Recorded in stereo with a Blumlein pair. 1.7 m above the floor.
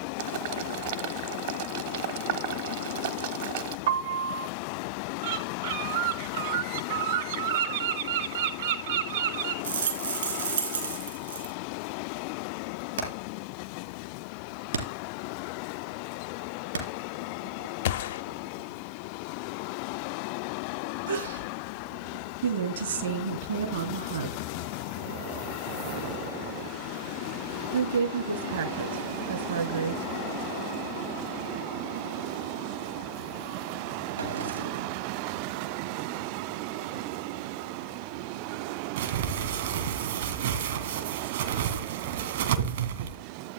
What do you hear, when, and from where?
0.2 s boiling: 55° right, 0.9 m
3.9 s a piano: 60° right, 1.0 m
5.2 s a bird: 55° right, 1.8 m
9.6 s a rattle: 65° right, 3.5 m
13.0 s hammering: 65° right, 4 m
17.9 s a gunshot: 55° left, 0.6 m
21.1 s a sneeze: 60° right, 2.5 m
22.4 s a woman speaking: 65° right, 3 m
27.7 s a woman speaking: 65° right, 2 m
34.2 s a drawer: 70° right, 3 m
39.0 s crumpling: 60° right, 2.0 m